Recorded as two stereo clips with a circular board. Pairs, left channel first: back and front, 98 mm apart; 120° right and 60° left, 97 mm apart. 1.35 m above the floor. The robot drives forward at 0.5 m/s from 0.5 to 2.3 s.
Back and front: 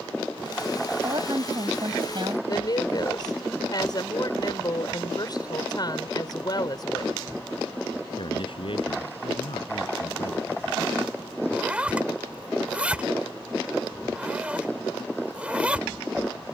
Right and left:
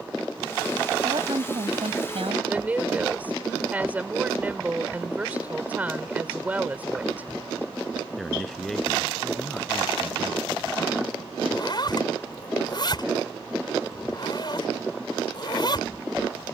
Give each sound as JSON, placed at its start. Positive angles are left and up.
{"t": 1.0, "sound": "a woman speaking", "azimuth_deg": 35}
{"t": 2.5, "sound": "a woman speaking", "azimuth_deg": 135}
{"t": 8.2, "sound": "a man speaking", "azimuth_deg": 150}
{"t": 11.5, "sound": "a zipper", "azimuth_deg": -80}